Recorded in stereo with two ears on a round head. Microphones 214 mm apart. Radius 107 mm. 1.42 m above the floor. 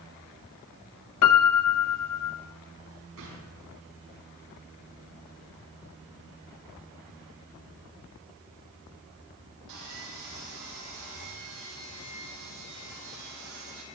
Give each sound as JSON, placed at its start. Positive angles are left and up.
{"t": 1.2, "sound": "a piano", "side_deg": 70, "distance_m": 1.0}
{"t": 3.2, "sound": "a gunshot", "side_deg": -60, "distance_m": 5.0}
{"t": 9.7, "sound": "sawing", "side_deg": -65, "distance_m": 9.0}